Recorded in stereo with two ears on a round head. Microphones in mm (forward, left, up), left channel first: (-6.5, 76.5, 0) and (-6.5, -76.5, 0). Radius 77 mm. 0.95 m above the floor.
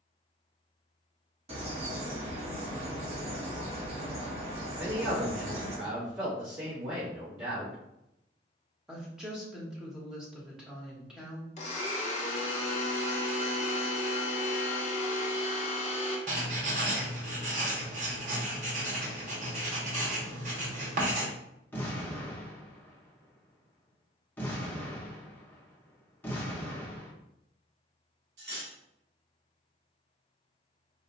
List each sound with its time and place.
1.5 s a bird: 40° right (ahead or behind), 1.1 m
4.8 s a man speaking: 20° right (ahead or behind), 1.7 m
8.9 s a woman speaking: 5° right (ahead or behind), 1.0 m
11.6 s a blender: 40° left (ahead or behind), 1.0 m
16.3 s writing: 50° right (ahead or behind), 0.9 m
21.7 s an explosion: 10° left (ahead or behind), 0.8 m
28.4 s cutlery clinking: 70° right (ahead or behind), 1.0 m